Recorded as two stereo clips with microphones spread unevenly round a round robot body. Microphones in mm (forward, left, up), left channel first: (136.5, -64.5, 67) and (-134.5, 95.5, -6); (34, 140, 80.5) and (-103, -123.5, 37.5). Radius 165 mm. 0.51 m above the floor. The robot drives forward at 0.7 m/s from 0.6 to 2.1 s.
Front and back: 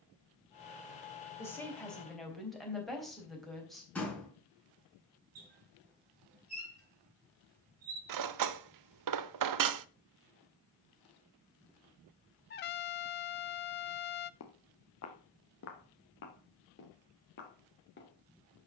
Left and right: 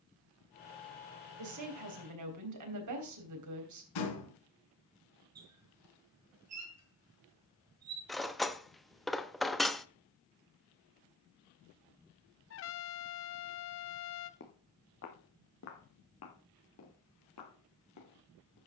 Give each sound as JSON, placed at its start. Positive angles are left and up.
{"t": 1.4, "sound": "a woman speaking", "azimuth_deg": -115, "distance_m": 3.0}
{"t": 4.0, "sound": "a door slam", "azimuth_deg": 55, "distance_m": 4.0}
{"t": 5.3, "sound": "a squeak", "azimuth_deg": -150, "distance_m": 5.0}
{"t": 8.1, "sound": "cutlery clinking", "azimuth_deg": 155, "distance_m": 0.7}
{"t": 12.5, "sound": "a trumpet", "azimuth_deg": 20, "distance_m": 0.5}
{"t": 14.4, "sound": "footsteps", "azimuth_deg": 5, "distance_m": 1.7}